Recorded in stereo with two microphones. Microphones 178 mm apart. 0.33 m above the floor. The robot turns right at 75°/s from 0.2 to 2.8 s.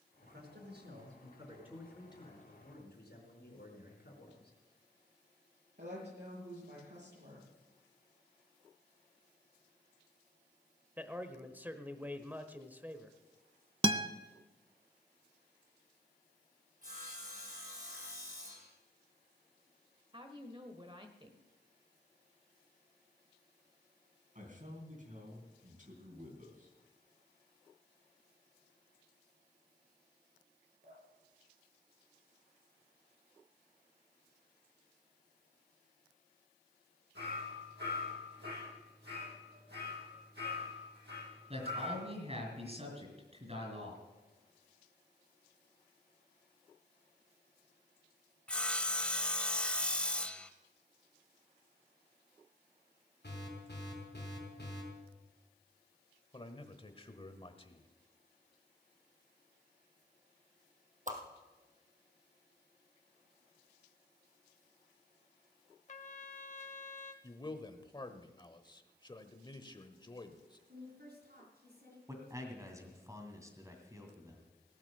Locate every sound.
0.2 s a man speaking: 120° right, 4.5 m; by 4.6 s 75° left, 4.5 m
5.8 s a woman speaking: 75° right (ahead or behind), 7 m
11.0 s a man speaking: 10° right (ahead or behind), 0.9 m
13.8 s a guitar: 30° right (ahead or behind), 0.7 m
16.8 s sawing: 50° right (ahead or behind), 3.5 m
20.1 s a woman speaking: 30° right (ahead or behind), 1.0 m
24.4 s a man speaking: 50° right (ahead or behind), 3.5 m
30.8 s dripping: 55° right (ahead or behind), 7 m
37.1 s hammering: 85° right, 6.5 m
41.5 s a man speaking: 35° right (ahead or behind), 4 m
48.5 s sawing: 5° left (ahead or behind), 0.7 m
53.2 s an alarm: 70° left (ahead or behind), 4.5 m
56.3 s a man speaking: 30° left (ahead or behind), 1.1 m
61.1 s a whoosh: 45° right (ahead or behind), 2.5 m
65.9 s a trumpet: 45° left (ahead or behind), 0.7 m
67.2 s a man speaking: 25° left (ahead or behind), 0.9 m
70.7 s a woman speaking: 65° right (ahead or behind), 5.5 m
72.1 s a man speaking: 20° right (ahead or behind), 2 m